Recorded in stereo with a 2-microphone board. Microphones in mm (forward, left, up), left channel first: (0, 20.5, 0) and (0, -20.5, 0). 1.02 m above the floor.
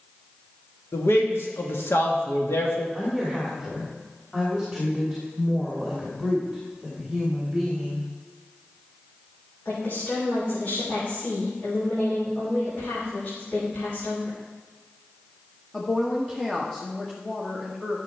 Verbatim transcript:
The Whigs of the South were therefore under Hatcher. I was treated more like a brute than a human being. Like the stern lights of a ship at sea, illuminating only the path which has been passed over. A boiling chaos in which water and earth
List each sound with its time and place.
0.9 s a man speaking: 70° left (ahead or behind), 2 m
3.0 s a woman speaking: centre (ahead or behind), 2.5 m
9.7 s a woman speaking: 55° left (ahead or behind), 4 m
15.7 s a woman speaking: 15° left (ahead or behind), 1.4 m